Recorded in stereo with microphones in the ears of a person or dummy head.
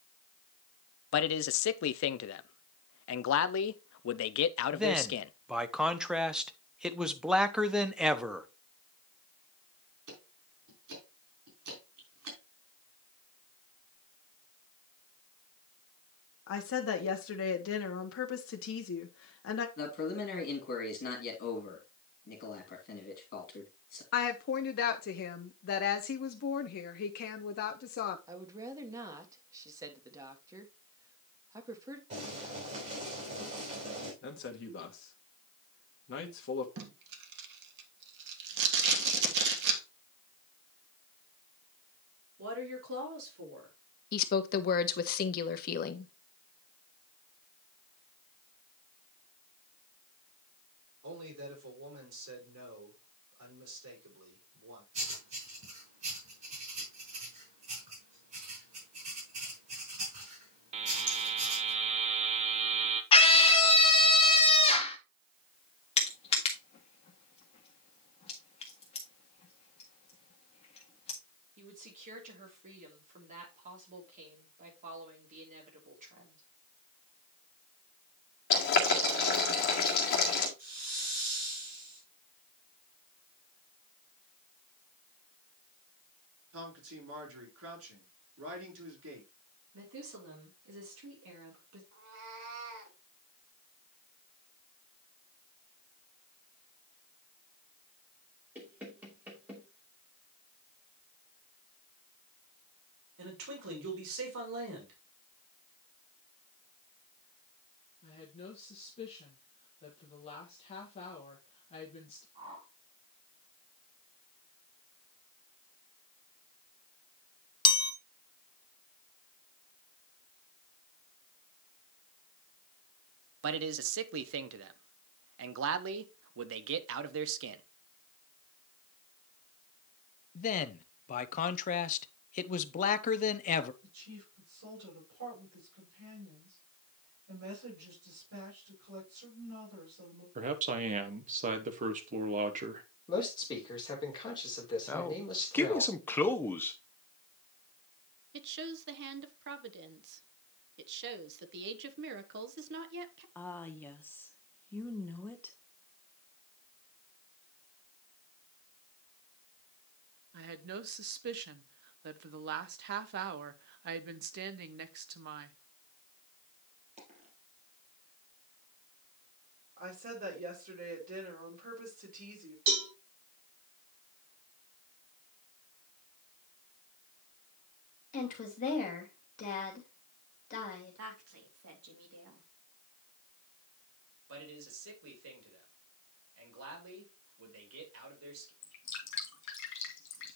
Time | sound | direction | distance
1.1 | a man speaking | 70° left (ahead or behind) | 0.5 m
4.7 | a man speaking | centre (ahead or behind) | 0.6 m
10.1 | ticking | 70° right (ahead or behind) | 3.5 m
16.5 | a woman speaking | 75° left (ahead or behind) | 0.9 m
19.8 | a man speaking | 50° left (ahead or behind) | 3 m
24.1 | a woman speaking | 55° left (ahead or behind) | 0.7 m
28.3 | a woman speaking | 20° right (ahead or behind) | 1.2 m
32.1 | boiling | 35° right (ahead or behind) | 4.5 m
34.2 | a man speaking | 60° left (ahead or behind) | 1.2 m
36.8 | tape being pulled | 65° right (ahead or behind) | 1.5 m
42.4 | a woman speaking | 85° right | 3.5 m
44.1 | a woman speaking | 50° left (ahead or behind) | 1.0 m
51.0 | a man speaking | 80° right | 5.5 m
54.9 | writing | 40° right (ahead or behind) | 5 m
60.7 | a buzzer | 35° right (ahead or behind) | 0.8 m
63.1 | a scream | 30° left (ahead or behind) | 1.0 m
66.0 | crushing | 35° left (ahead or behind) | 1.7 m
71.6 | a woman speaking | 40° right (ahead or behind) | 3 m
78.5 | boiling | 50° left (ahead or behind) | 1.8 m
80.6 | a hiss | 45° right (ahead or behind) | 3.5 m
86.5 | a man speaking | 80° right | 4 m
89.7 | a woman speaking | 70° right (ahead or behind) | 4 m
91.9 | a cat meowing | 65° right (ahead or behind) | 2.5 m
98.5 | knocking | 5° right (ahead or behind) | 2.5 m
103.2 | a man speaking | 80° right | 2.5 m
108.0 | a woman speaking | 35° left (ahead or behind) | 1.6 m
112.3 | a whoosh | 25° right (ahead or behind) | 3.5 m
117.7 | a chime | 25° left (ahead or behind) | 0.9 m
123.4 | a man speaking | 75° right (ahead or behind) | 0.8 m
130.3 | a man speaking | 45° left (ahead or behind) | 0.7 m
133.8 | a woman speaking | 85° right | 5.5 m
140.3 | a man speaking | 40° right (ahead or behind) | 1.0 m
143.1 | a man speaking | 25° left (ahead or behind) | 2.5 m
144.9 | a man speaking | 15° left (ahead or behind) | 0.8 m
148.3 | a woman speaking | 60° right (ahead or behind) | 1.0 m
153.3 | a woman speaking | 10° left (ahead or behind) | 1.0 m
160.3 | a woman speaking | 50° right (ahead or behind) | 0.7 m
167.0 | a dropped coin | 30° right (ahead or behind) | 3.5 m
169.8 | a woman speaking | 45° right (ahead or behind) | 3.5 m
172.7 | a cowbell | 70° right (ahead or behind) | 3.5 m
178.1 | a woman speaking | 45° left (ahead or behind) | 2.5 m
181.0 | a woman speaking | 85° right | 2.5 m
184.3 | a man speaking | 80° right | 3 m
188.6 | dripping | 60° left (ahead or behind) | 2.5 m